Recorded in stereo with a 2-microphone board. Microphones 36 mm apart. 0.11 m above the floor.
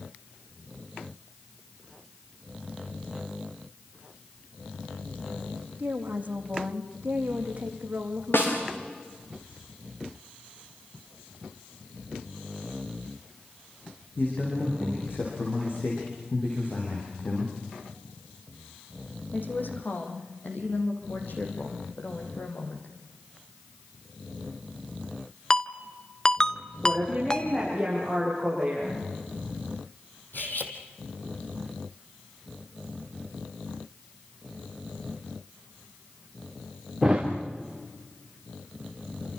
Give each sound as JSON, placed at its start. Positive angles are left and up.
{"t": 5.8, "sound": "a woman speaking", "side_deg": -40, "distance_m": 5.0}
{"t": 8.3, "sound": "a snare drum", "side_deg": 80, "distance_m": 10.0}
{"t": 14.2, "sound": "a man speaking", "side_deg": 75, "distance_m": 8.0}
{"t": 19.3, "sound": "a woman speaking", "side_deg": 65, "distance_m": 5.5}
{"t": 25.5, "sound": "a ringtone", "side_deg": 20, "distance_m": 0.9}
{"t": 26.8, "sound": "a woman speaking", "side_deg": 15, "distance_m": 8.5}
{"t": 30.3, "sound": "cutlery clinking", "side_deg": 65, "distance_m": 3.0}
{"t": 37.0, "sound": "a thud", "side_deg": -5, "distance_m": 5.0}